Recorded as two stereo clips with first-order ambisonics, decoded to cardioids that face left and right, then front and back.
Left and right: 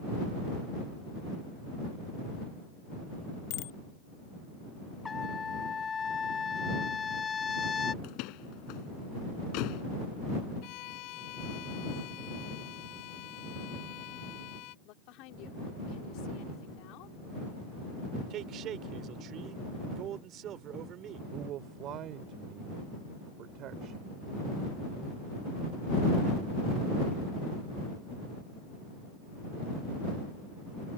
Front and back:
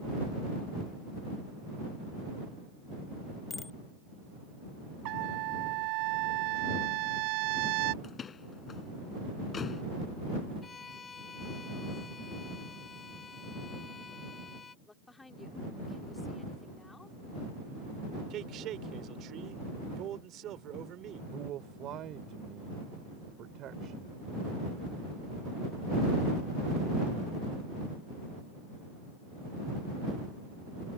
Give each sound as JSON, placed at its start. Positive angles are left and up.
{"t": 3.5, "sound": "a bicycle bell", "azimuth_deg": 75}
{"t": 5.0, "sound": "a trumpet", "azimuth_deg": 165}
{"t": 8.0, "sound": "a door slam", "azimuth_deg": 65}
{"t": 10.6, "sound": "a violin", "azimuth_deg": 70}
{"t": 14.8, "sound": "a woman speaking", "azimuth_deg": 80}
{"t": 18.3, "sound": "a man speaking", "azimuth_deg": -135}
{"t": 21.3, "sound": "a man speaking", "azimuth_deg": -135}